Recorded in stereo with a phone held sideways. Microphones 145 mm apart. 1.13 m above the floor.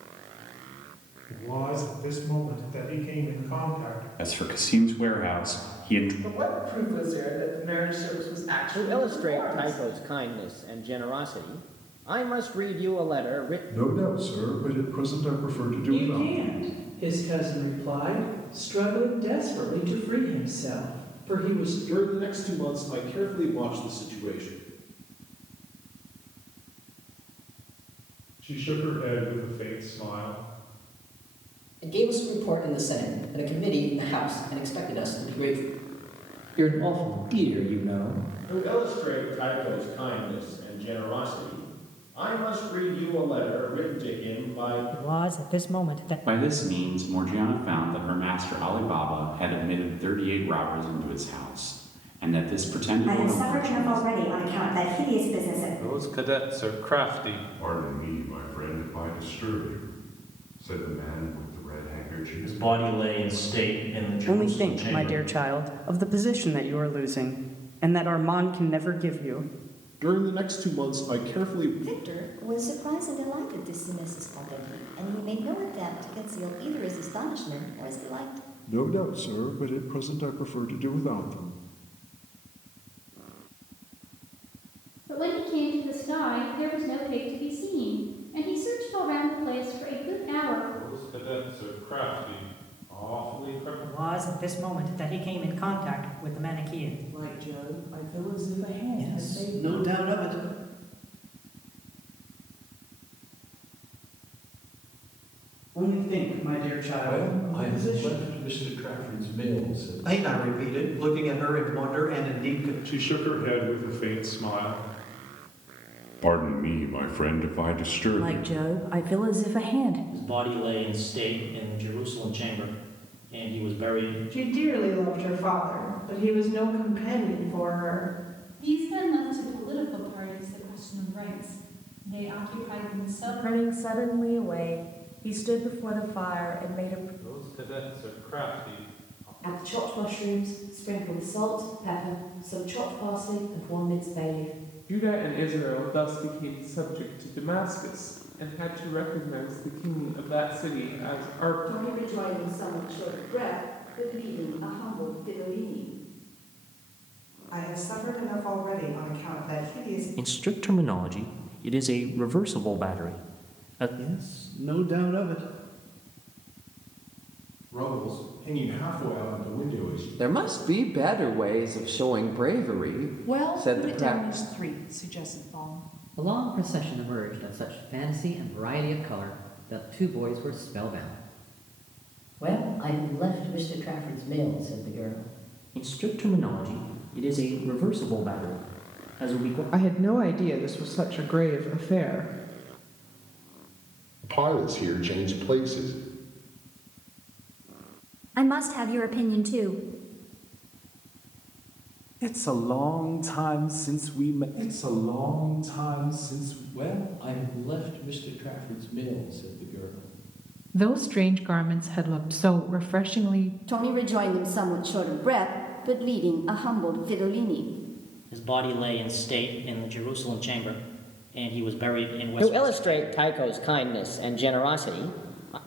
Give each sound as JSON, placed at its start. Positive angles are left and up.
{"t": 1.3, "sound": "a man speaking", "side_deg": 45, "distance_m": 2.0}
{"t": 4.2, "sound": "a man speaking", "side_deg": 70, "distance_m": 1.3}
{"t": 6.2, "sound": "a woman speaking", "side_deg": -40, "distance_m": 5.0}
{"t": 8.8, "sound": "a man speaking", "side_deg": -30, "distance_m": 0.5}
{"t": 13.7, "sound": "a man speaking", "side_deg": 0, "distance_m": 4.0}
{"t": 15.9, "sound": "a woman speaking", "side_deg": -55, "distance_m": 2.0}
{"t": 21.9, "sound": "a man speaking", "side_deg": 25, "distance_m": 4.5}
{"t": 28.4, "sound": "a man speaking", "side_deg": 60, "distance_m": 2.5}
{"t": 31.8, "sound": "a man speaking", "side_deg": 50, "distance_m": 3.0}
{"t": 36.6, "sound": "a man speaking", "side_deg": -45, "distance_m": 1.9}
{"t": 38.5, "sound": "a man speaking", "side_deg": 50, "distance_m": 5.0}
{"t": 44.9, "sound": "a man speaking", "side_deg": 35, "distance_m": 0.5}
{"t": 46.3, "sound": "a man speaking", "side_deg": -50, "distance_m": 1.4}
{"t": 53.1, "sound": "a woman speaking", "side_deg": -25, "distance_m": 4.0}
{"t": 55.8, "sound": "a man speaking", "side_deg": -20, "distance_m": 1.1}
{"t": 57.6, "sound": "a man speaking", "side_deg": 30, "distance_m": 5.5}
{"t": 62.4, "sound": "a man speaking", "side_deg": 25, "distance_m": 3.5}
{"t": 64.3, "sound": "a man speaking", "side_deg": -20, "distance_m": 0.7}
{"t": 70.0, "sound": "a man speaking", "side_deg": -30, "distance_m": 0.9}
{"t": 71.8, "sound": "a woman speaking", "side_deg": -50, "distance_m": 1.8}
{"t": 78.7, "sound": "a man speaking", "side_deg": 55, "distance_m": 0.7}
{"t": 85.1, "sound": "a woman speaking", "side_deg": 75, "distance_m": 1.7}
{"t": 90.7, "sound": "a man speaking", "side_deg": 50, "distance_m": 2.5}
{"t": 93.8, "sound": "a man speaking", "side_deg": 0, "distance_m": 1.9}
{"t": 97.1, "sound": "a woman speaking", "side_deg": -35, "distance_m": 4.5}
{"t": 99.0, "sound": "a man speaking", "side_deg": -75, "distance_m": 2.5}
{"t": 105.8, "sound": "a man speaking", "side_deg": 35, "distance_m": 3.5}
{"t": 107.0, "sound": "a man speaking", "side_deg": 15, "distance_m": 5.0}
{"t": 110.0, "sound": "a man speaking", "side_deg": 0, "distance_m": 4.0}
{"t": 112.8, "sound": "a man speaking", "side_deg": 85, "distance_m": 1.9}
{"t": 116.2, "sound": "a man speaking", "side_deg": 65, "distance_m": 1.0}
{"t": 118.2, "sound": "a woman speaking", "side_deg": -10, "distance_m": 0.8}
{"t": 120.1, "sound": "a man speaking", "side_deg": -65, "distance_m": 2.5}
{"t": 124.3, "sound": "a woman speaking", "side_deg": 35, "distance_m": 5.5}
{"t": 128.6, "sound": "a woman speaking", "side_deg": -45, "distance_m": 5.5}
{"t": 133.4, "sound": "a woman speaking", "side_deg": 15, "distance_m": 1.4}
{"t": 137.2, "sound": "a man speaking", "side_deg": 25, "distance_m": 1.6}
{"t": 139.4, "sound": "a woman speaking", "side_deg": 75, "distance_m": 3.5}
{"t": 144.9, "sound": "a woman speaking", "side_deg": 60, "distance_m": 0.9}
{"t": 151.7, "sound": "a woman speaking", "side_deg": 75, "distance_m": 2.0}
{"t": 157.5, "sound": "a woman speaking", "side_deg": 40, "distance_m": 4.5}
{"t": 160.2, "sound": "a man speaking", "side_deg": 0, "distance_m": 0.5}
{"t": 164.0, "sound": "a man speaking", "side_deg": -50, "distance_m": 0.7}
{"t": 167.7, "sound": "a man speaking", "side_deg": 40, "distance_m": 5.5}
{"t": 170.2, "sound": "a woman speaking", "side_deg": -30, "distance_m": 0.6}
{"t": 173.3, "sound": "a woman speaking", "side_deg": 60, "distance_m": 1.1}
{"t": 176.2, "sound": "a man speaking", "side_deg": -70, "distance_m": 0.7}
{"t": 182.4, "sound": "a man speaking", "side_deg": 15, "distance_m": 4.5}
{"t": 185.8, "sound": "a man speaking", "side_deg": 0, "distance_m": 1.1}
{"t": 189.7, "sound": "a woman speaking", "side_deg": 5, "distance_m": 0.6}
{"t": 194.2, "sound": "a man speaking", "side_deg": -50, "distance_m": 1.4}
{"t": 198.4, "sound": "a woman speaking", "side_deg": -15, "distance_m": 0.7}
{"t": 202.2, "sound": "a man speaking", "side_deg": 15, "distance_m": 0.5}
{"t": 204.6, "sound": "a man speaking", "side_deg": -30, "distance_m": 2.5}
{"t": 206.7, "sound": "a man speaking", "side_deg": 65, "distance_m": 2.0}
{"t": 210.7, "sound": "a woman speaking", "side_deg": -10, "distance_m": 0.5}
{"t": 213.7, "sound": "a woman speaking", "side_deg": -35, "distance_m": 0.8}
{"t": 218.3, "sound": "a man speaking", "side_deg": 55, "distance_m": 1.0}
{"t": 222.4, "sound": "a man speaking", "side_deg": 40, "distance_m": 0.6}